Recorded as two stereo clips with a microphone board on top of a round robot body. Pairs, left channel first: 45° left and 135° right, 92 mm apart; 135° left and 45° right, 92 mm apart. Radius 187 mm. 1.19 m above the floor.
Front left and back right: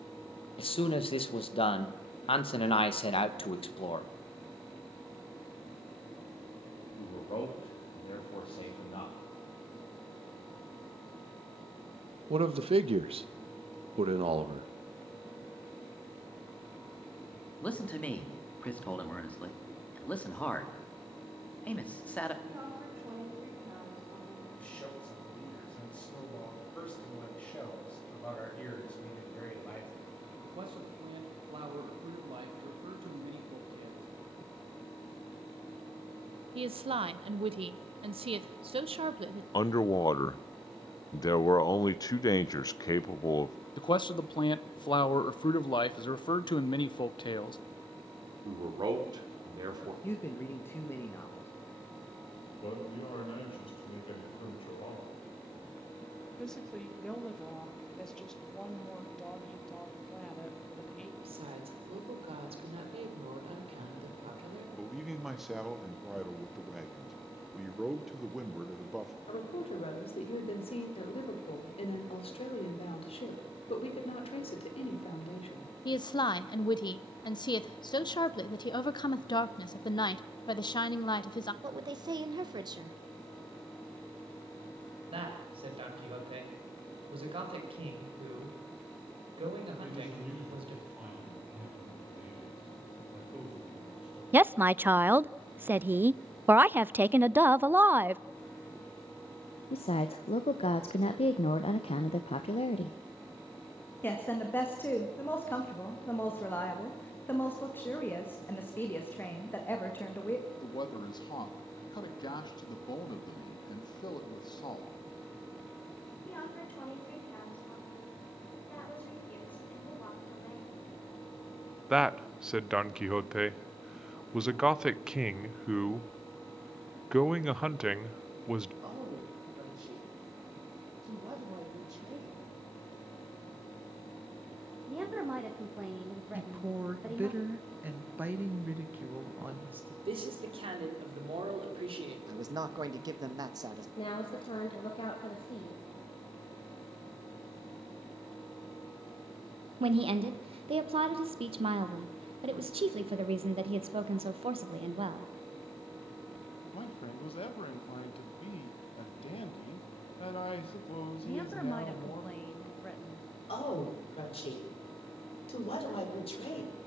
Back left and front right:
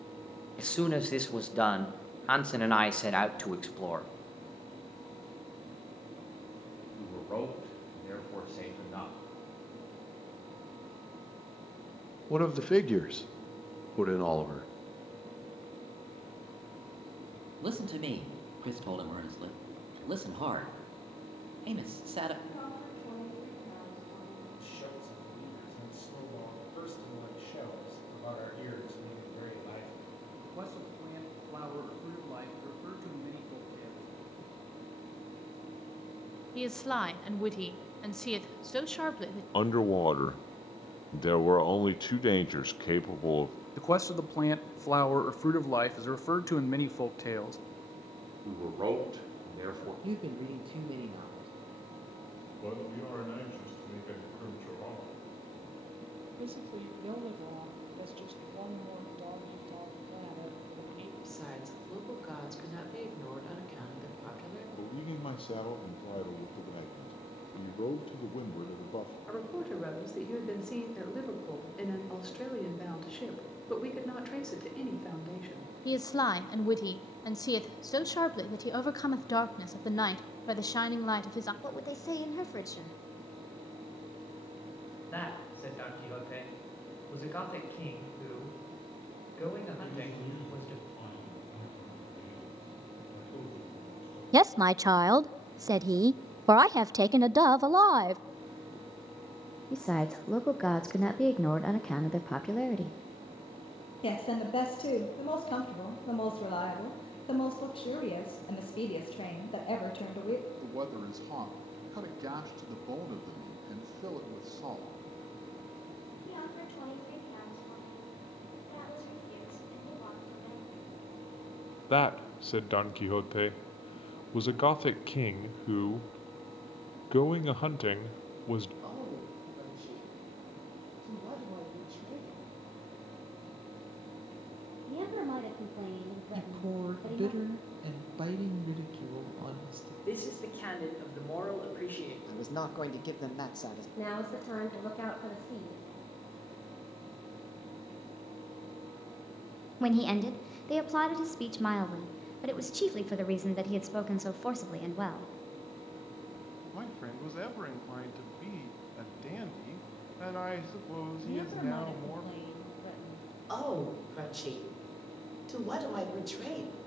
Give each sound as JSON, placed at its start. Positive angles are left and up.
{"t": 0.6, "sound": "a man speaking", "azimuth_deg": 55, "distance_m": 1.8}
{"t": 7.0, "sound": "a man speaking", "azimuth_deg": 65, "distance_m": 3.0}
{"t": 12.3, "sound": "a man speaking", "azimuth_deg": -145, "distance_m": 1.4}
{"t": 17.6, "sound": "a man speaking", "azimuth_deg": -30, "distance_m": 2.5}
{"t": 22.4, "sound": "a woman speaking", "azimuth_deg": 160, "distance_m": 5.5}
{"t": 24.6, "sound": "a man speaking", "azimuth_deg": 120, "distance_m": 8.5}
{"t": 30.4, "sound": "a man speaking", "azimuth_deg": -105, "distance_m": 2.0}
{"t": 36.5, "sound": "a woman speaking", "azimuth_deg": -140, "distance_m": 1.4}
{"t": 39.5, "sound": "a man speaking", "azimuth_deg": 95, "distance_m": 0.5}
{"t": 43.8, "sound": "a man speaking", "azimuth_deg": 80, "distance_m": 0.9}
{"t": 48.5, "sound": "a man speaking", "azimuth_deg": -90, "distance_m": 3.5}
{"t": 50.0, "sound": "a man speaking", "azimuth_deg": -20, "distance_m": 1.8}
{"t": 52.6, "sound": "a man speaking", "azimuth_deg": 70, "distance_m": 7.0}
{"t": 56.4, "sound": "a woman speaking", "azimuth_deg": -40, "distance_m": 3.0}
{"t": 61.2, "sound": "a woman speaking", "azimuth_deg": -140, "distance_m": 4.5}
{"t": 64.8, "sound": "a man speaking", "azimuth_deg": 140, "distance_m": 1.3}
{"t": 69.3, "sound": "a woman speaking", "azimuth_deg": 50, "distance_m": 4.0}
{"t": 75.8, "sound": "a woman speaking", "azimuth_deg": 85, "distance_m": 0.9}
{"t": 81.6, "sound": "a woman speaking", "azimuth_deg": -175, "distance_m": 1.9}
{"t": 85.1, "sound": "a man speaking", "azimuth_deg": -155, "distance_m": 6.5}
{"t": 89.8, "sound": "a man speaking", "azimuth_deg": 150, "distance_m": 6.5}
{"t": 94.3, "sound": "a woman speaking", "azimuth_deg": -75, "distance_m": 0.6}
{"t": 99.7, "sound": "a woman speaking", "azimuth_deg": 50, "distance_m": 0.9}
{"t": 104.0, "sound": "a woman speaking", "azimuth_deg": 115, "distance_m": 2.5}
{"t": 110.5, "sound": "a man speaking", "azimuth_deg": 5, "distance_m": 2.0}
{"t": 116.2, "sound": "a woman speaking", "azimuth_deg": 120, "distance_m": 7.0}
{"t": 121.9, "sound": "a man speaking", "azimuth_deg": 145, "distance_m": 0.7}
{"t": 128.8, "sound": "a woman speaking", "azimuth_deg": -85, "distance_m": 3.0}
{"t": 134.9, "sound": "a woman speaking", "azimuth_deg": -60, "distance_m": 2.5}
{"t": 136.3, "sound": "a woman speaking", "azimuth_deg": -65, "distance_m": 2.0}
{"t": 140.1, "sound": "a man speaking", "azimuth_deg": -155, "distance_m": 4.5}
{"t": 142.3, "sound": "a man speaking", "azimuth_deg": 180, "distance_m": 1.4}
{"t": 144.0, "sound": "a woman speaking", "azimuth_deg": 75, "distance_m": 3.0}
{"t": 149.8, "sound": "a woman speaking", "azimuth_deg": -135, "distance_m": 1.6}
{"t": 156.7, "sound": "a man speaking", "azimuth_deg": 55, "distance_m": 1.4}
{"t": 161.2, "sound": "a woman speaking", "azimuth_deg": 120, "distance_m": 1.9}
{"t": 163.5, "sound": "a woman speaking", "azimuth_deg": 45, "distance_m": 6.0}